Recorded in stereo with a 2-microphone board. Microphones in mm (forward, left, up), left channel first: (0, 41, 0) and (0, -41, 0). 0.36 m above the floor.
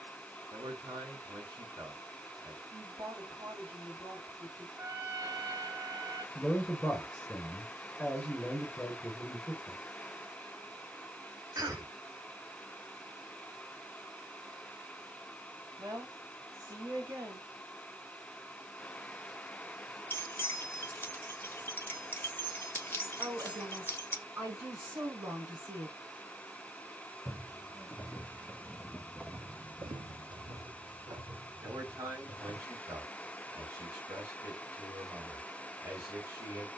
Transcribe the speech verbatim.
Over time, where'd she go? I... You bought a cottage in the Bronx, Richard. Going to Bronx, Sam, as you learn to play cricket and football. Well, see you again. Oh, Adonis, I do so long to see it. There were times when she felt, as she expressed it to her mother, as if she had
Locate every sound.
0.5 s a man speaking: 55° right (ahead or behind), 3 m
2.7 s a woman speaking: 45° right (ahead or behind), 3.5 m
4.8 s a trumpet: 40° right (ahead or behind), 1.2 m
6.3 s a man speaking: 5° left (ahead or behind), 1.5 m
11.6 s a cough: 45° right (ahead or behind), 2 m
15.8 s a woman speaking: 40° right (ahead or behind), 1.6 m
20.1 s keys jangling: 25° left (ahead or behind), 0.8 m
23.2 s a woman speaking: 40° right (ahead or behind), 3 m
27.2 s footsteps: 40° left (ahead or behind), 1.9 m; by 32.6 s 65° right (ahead or behind), 2.5 m
31.6 s a man speaking: 40° right (ahead or behind), 3.5 m